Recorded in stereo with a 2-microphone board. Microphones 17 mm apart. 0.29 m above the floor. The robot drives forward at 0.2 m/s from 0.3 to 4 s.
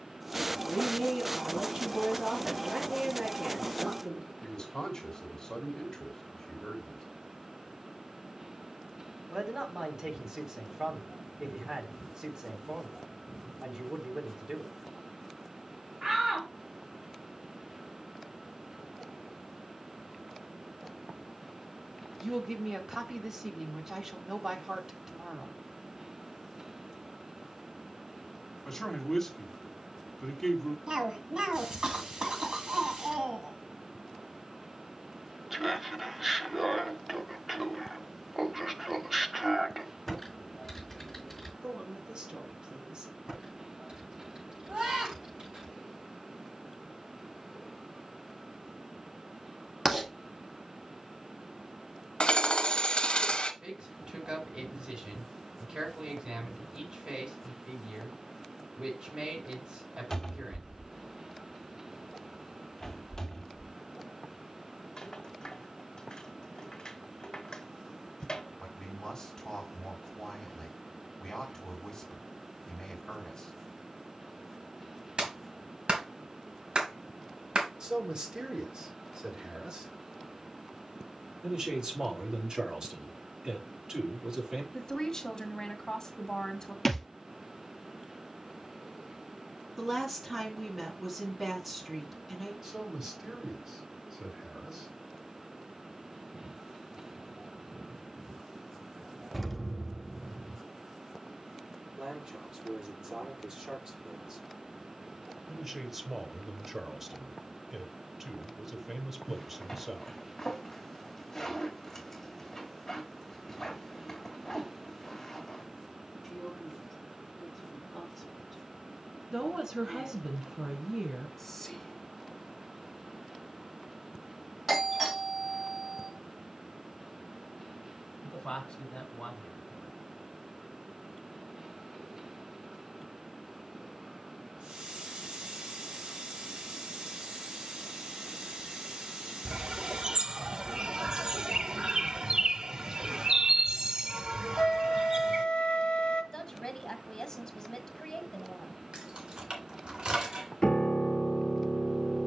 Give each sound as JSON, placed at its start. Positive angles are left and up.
{"t": 0.6, "sound": "a woman speaking", "side_deg": -70, "distance_m": 4.5}
{"t": 4.4, "sound": "a man speaking", "side_deg": 35, "distance_m": 1.9}
{"t": 9.3, "sound": "a man speaking", "side_deg": -45, "distance_m": 2.0}
{"t": 16.0, "sound": "a shout", "side_deg": -45, "distance_m": 3.5}
{"t": 22.2, "sound": "a woman speaking", "side_deg": -25, "distance_m": 1.2}
{"t": 28.6, "sound": "a man speaking", "side_deg": 10, "distance_m": 2.5}
{"t": 30.9, "sound": "a cough", "side_deg": -50, "distance_m": 2.5}
{"t": 35.5, "sound": "laughter", "side_deg": -15, "distance_m": 1.2}
{"t": 40.1, "sound": "typing on a keyboard", "side_deg": 0, "distance_m": 4.0}
{"t": 41.6, "sound": "a woman speaking", "side_deg": -70, "distance_m": 3.5}
{"t": 43.3, "sound": "typing on a keyboard", "side_deg": -60, "distance_m": 6.5}
{"t": 44.7, "sound": "a scream", "side_deg": -70, "distance_m": 4.5}
{"t": 49.9, "sound": "writing", "side_deg": -25, "distance_m": 2.0}
{"t": 52.2, "sound": "hammering", "side_deg": 75, "distance_m": 0.9}
{"t": 53.6, "sound": "a man speaking", "side_deg": -60, "distance_m": 3.5}
{"t": 60.1, "sound": "a cupboard door", "side_deg": 20, "distance_m": 2.5}
{"t": 65.0, "sound": "a rattle", "side_deg": 45, "distance_m": 2.0}
{"t": 68.6, "sound": "a man speaking", "side_deg": 25, "distance_m": 2.5}
{"t": 75.2, "sound": "a clap", "side_deg": -80, "distance_m": 3.5}
{"t": 77.8, "sound": "a man speaking", "side_deg": -60, "distance_m": 3.5}
{"t": 81.4, "sound": "a man speaking", "side_deg": -55, "distance_m": 5.0}
{"t": 84.7, "sound": "a woman speaking", "side_deg": 35, "distance_m": 1.8}
{"t": 86.8, "sound": "a thud", "side_deg": 0, "distance_m": 1.1}
{"t": 89.8, "sound": "a woman speaking", "side_deg": -20, "distance_m": 2.5}
{"t": 92.6, "sound": "a man speaking", "side_deg": -40, "distance_m": 6.5}
{"t": 99.3, "sound": "an explosion", "side_deg": -5, "distance_m": 0.8}
{"t": 102.0, "sound": "a man speaking", "side_deg": -50, "distance_m": 6.5}
{"t": 105.5, "sound": "a man speaking", "side_deg": -20, "distance_m": 1.3}
{"t": 109.3, "sound": "a zipper", "side_deg": 15, "distance_m": 3.0}
{"t": 116.2, "sound": "a woman speaking", "side_deg": -10, "distance_m": 3.5}
{"t": 119.3, "sound": "a woman speaking", "side_deg": -35, "distance_m": 1.5}
{"t": 121.4, "sound": "whispering", "side_deg": 5, "distance_m": 4.0}
{"t": 124.7, "sound": "a doorbell", "side_deg": -20, "distance_m": 4.5}
{"t": 128.2, "sound": "a man speaking", "side_deg": 50, "distance_m": 1.8}
{"t": 134.6, "sound": "a hiss", "side_deg": -85, "distance_m": 4.0}
{"t": 139.4, "sound": "a bird", "side_deg": -45, "distance_m": 0.5}
{"t": 144.6, "sound": "a flute", "side_deg": 85, "distance_m": 1.1}
{"t": 146.3, "sound": "a woman speaking", "side_deg": 35, "distance_m": 1.4}
{"t": 148.9, "sound": "keys jangling", "side_deg": -70, "distance_m": 2.5}
{"t": 150.6, "sound": "a piano", "side_deg": 45, "distance_m": 1.1}